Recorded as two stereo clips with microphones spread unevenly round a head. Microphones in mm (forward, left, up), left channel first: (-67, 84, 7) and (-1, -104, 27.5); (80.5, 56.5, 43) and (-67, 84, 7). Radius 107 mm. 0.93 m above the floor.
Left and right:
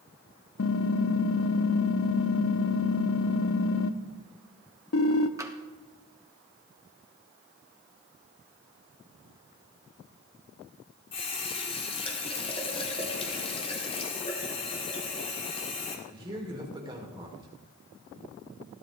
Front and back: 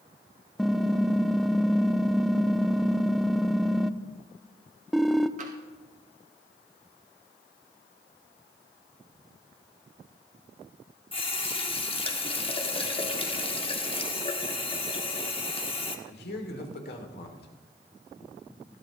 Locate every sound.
0.6 s typing on a keyboard: 75° left, 0.6 m
5.4 s tapping: 145° right, 1.6 m
11.1 s a running tap: 45° left, 1.6 m
16.1 s a man speaking: straight ahead, 2.5 m